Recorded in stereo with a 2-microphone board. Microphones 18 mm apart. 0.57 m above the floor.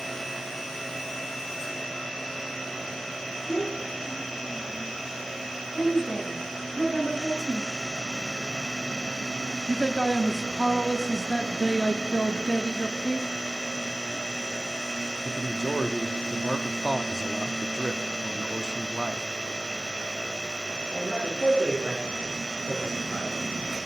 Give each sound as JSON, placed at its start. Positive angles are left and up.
{"t": 3.5, "sound": "a child speaking", "side_deg": 70, "distance_m": 4.5}
{"t": 5.7, "sound": "a woman speaking", "side_deg": 30, "distance_m": 3.0}
{"t": 9.7, "sound": "a man speaking", "side_deg": 5, "distance_m": 0.8}
{"t": 15.2, "sound": "a man speaking", "side_deg": 20, "distance_m": 0.7}
{"t": 20.9, "sound": "a man speaking", "side_deg": 65, "distance_m": 5.0}